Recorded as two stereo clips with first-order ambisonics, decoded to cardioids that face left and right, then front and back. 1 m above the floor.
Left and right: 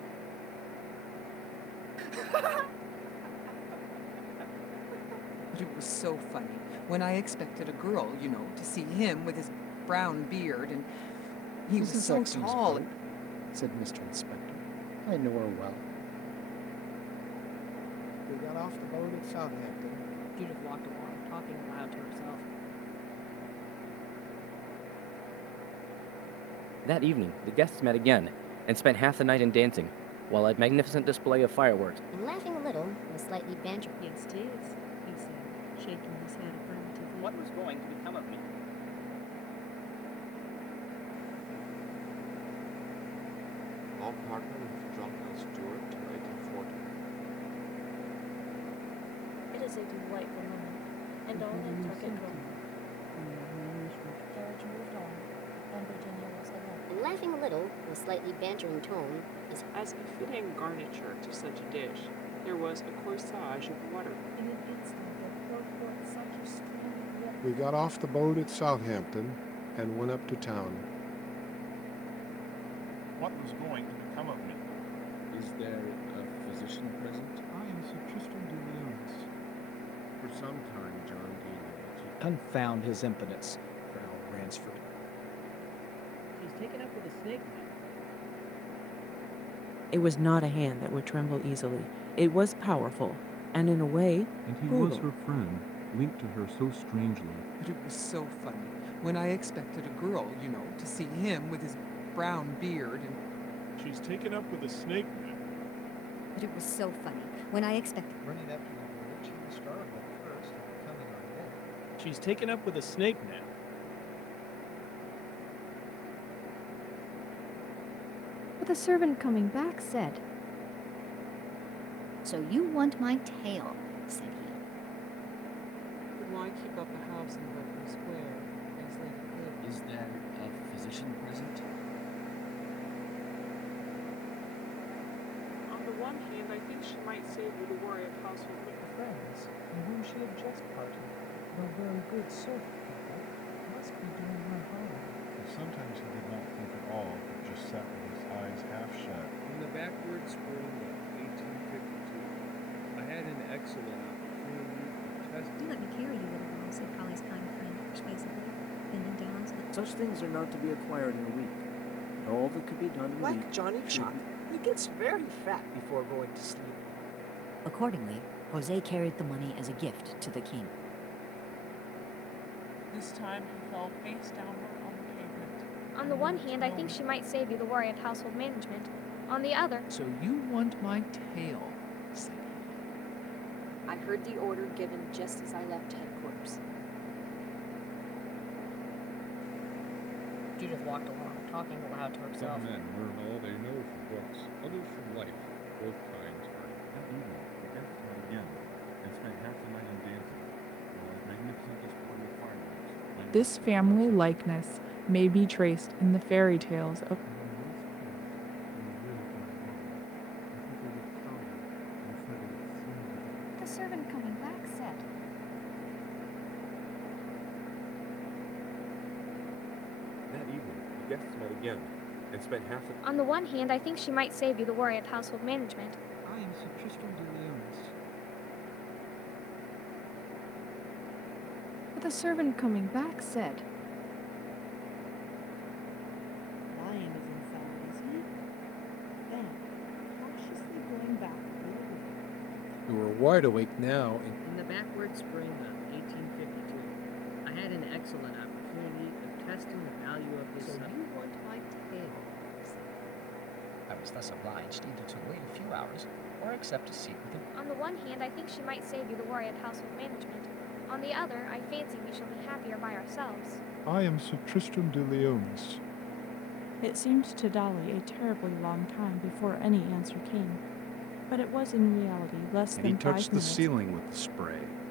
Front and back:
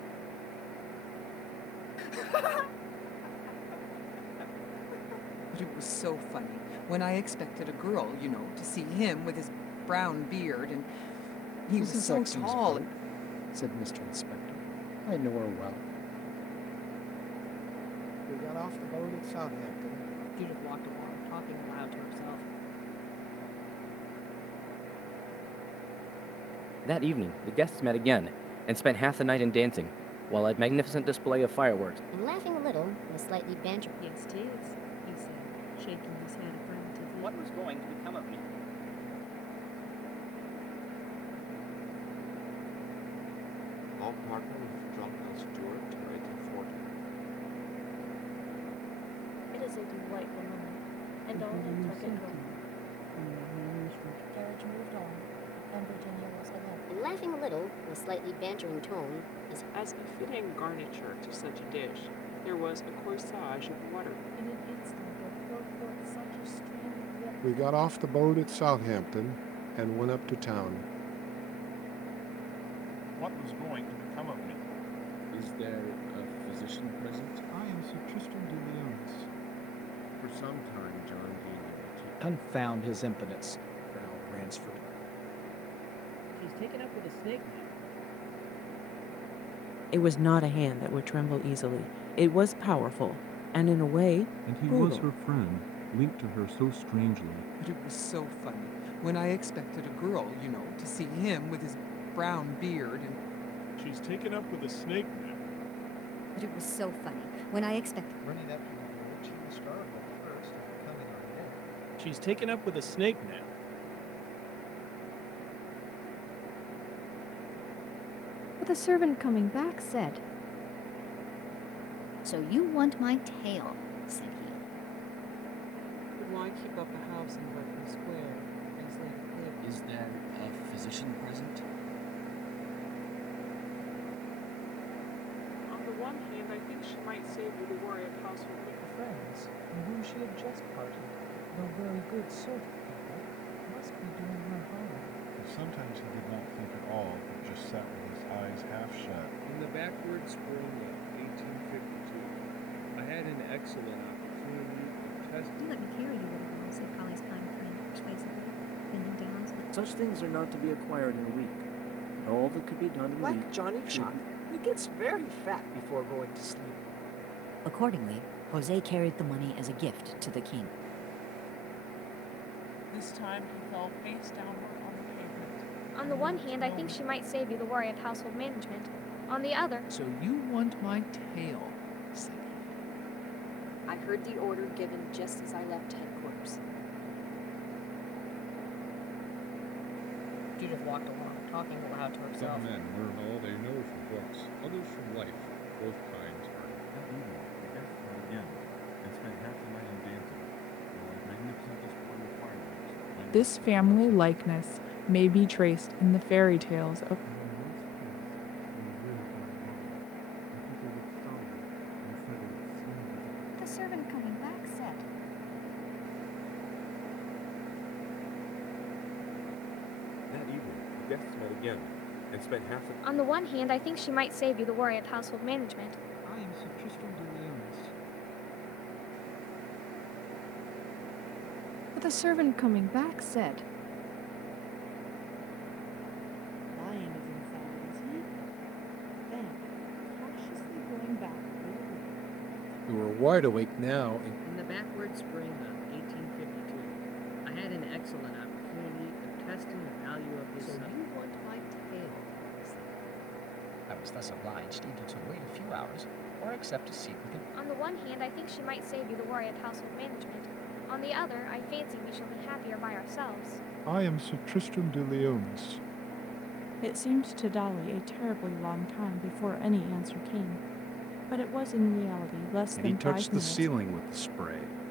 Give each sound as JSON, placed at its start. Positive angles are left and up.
{"t": 2.0, "sound": "laughter", "azimuth_deg": -40}
{"t": 5.5, "sound": "a woman speaking", "azimuth_deg": 45}
{"t": 11.8, "sound": "a man speaking", "azimuth_deg": -60}
{"t": 18.3, "sound": "a man speaking", "azimuth_deg": 100}
{"t": 20.4, "sound": "a woman speaking", "azimuth_deg": 20}
{"t": 26.9, "sound": "a man speaking", "azimuth_deg": -95}
{"t": 32.1, "sound": "a woman speaking", "azimuth_deg": 170}
{"t": 34.0, "sound": "a woman speaking", "azimuth_deg": 40}
{"t": 37.2, "sound": "a man speaking", "azimuth_deg": 110}
{"t": 44.0, "sound": "a man speaking", "azimuth_deg": -20}
{"t": 49.5, "sound": "a woman speaking", "azimuth_deg": 55}
{"t": 51.3, "sound": "a woman speaking", "azimuth_deg": -165}
{"t": 54.3, "sound": "a woman speaking", "azimuth_deg": -170}
{"t": 56.9, "sound": "a woman speaking", "azimuth_deg": -65}
{"t": 59.7, "sound": "a woman speaking", "azimuth_deg": -35}
{"t": 64.4, "sound": "a woman speaking", "azimuth_deg": -95}
{"t": 67.4, "sound": "a man speaking", "azimuth_deg": 175}
{"t": 73.2, "sound": "a man speaking", "azimuth_deg": -80}
{"t": 75.3, "sound": "a man speaking", "azimuth_deg": 135}
{"t": 77.5, "sound": "a man speaking", "azimuth_deg": -165}
{"t": 80.2, "sound": "a man speaking", "azimuth_deg": 10}
{"t": 82.2, "sound": "a man speaking", "azimuth_deg": 85}
{"t": 86.3, "sound": "a man speaking", "azimuth_deg": -155}
{"t": 89.9, "sound": "a woman speaking", "azimuth_deg": 5}
{"t": 94.5, "sound": "a man speaking", "azimuth_deg": -155}
{"t": 97.6, "sound": "a woman speaking", "azimuth_deg": 0}
{"t": 103.8, "sound": "a man speaking", "azimuth_deg": -40}
{"t": 106.4, "sound": "a woman speaking", "azimuth_deg": 95}
{"t": 108.2, "sound": "a man speaking", "azimuth_deg": 20}
{"t": 112.0, "sound": "a man speaking", "azimuth_deg": 125}
{"t": 118.6, "sound": "a woman speaking", "azimuth_deg": 25}
{"t": 122.2, "sound": "a woman speaking", "azimuth_deg": -25}
{"t": 126.2, "sound": "a woman speaking", "azimuth_deg": -150}
{"t": 129.6, "sound": "a man speaking", "azimuth_deg": 155}
{"t": 135.7, "sound": "a woman speaking", "azimuth_deg": 55}
{"t": 138.8, "sound": "a woman speaking", "azimuth_deg": 120}
{"t": 145.4, "sound": "a man speaking", "azimuth_deg": 165}
{"t": 149.5, "sound": "a man speaking", "azimuth_deg": -175}
{"t": 155.6, "sound": "a woman speaking", "azimuth_deg": 30}
{"t": 159.7, "sound": "a man speaking", "azimuth_deg": 150}
{"t": 163.2, "sound": "a man speaking", "azimuth_deg": -115}
{"t": 167.7, "sound": "a man speaking", "azimuth_deg": -165}
{"t": 172.9, "sound": "a woman speaking", "azimuth_deg": 15}
{"t": 175.9, "sound": "a woman speaking", "azimuth_deg": 80}
{"t": 179.9, "sound": "a woman speaking", "azimuth_deg": 40}
{"t": 183.9, "sound": "a woman speaking", "azimuth_deg": -35}
{"t": 190.6, "sound": "a woman speaking", "azimuth_deg": 10}
{"t": 192.4, "sound": "a man speaking", "azimuth_deg": -140}
{"t": 196.9, "sound": "a man speaking", "azimuth_deg": -60}
{"t": 203.3, "sound": "a woman speaking", "azimuth_deg": -20}
{"t": 207.3, "sound": "a man speaking", "azimuth_deg": 150}
{"t": 213.5, "sound": "a woman speaking", "azimuth_deg": 25}
{"t": 220.3, "sound": "a man speaking", "azimuth_deg": -20}
{"t": 223.0, "sound": "a woman speaking", "azimuth_deg": 40}
{"t": 226.2, "sound": "a man speaking", "azimuth_deg": -65}
{"t": 232.0, "sound": "a woman speaking", "azimuth_deg": -175}
{"t": 236.7, "sound": "a woman speaking", "azimuth_deg": 100}
{"t": 242.9, "sound": "a man speaking", "azimuth_deg": 115}
{"t": 244.4, "sound": "a man speaking", "azimuth_deg": 75}
{"t": 250.6, "sound": "a woman speaking", "azimuth_deg": 40}
{"t": 253.9, "sound": "a man speaking", "azimuth_deg": -115}
{"t": 257.5, "sound": "a woman speaking", "azimuth_deg": 20}
{"t": 263.9, "sound": "a man speaking", "azimuth_deg": 105}
{"t": 266.8, "sound": "a woman speaking", "azimuth_deg": 75}
{"t": 272.8, "sound": "a man speaking", "azimuth_deg": -105}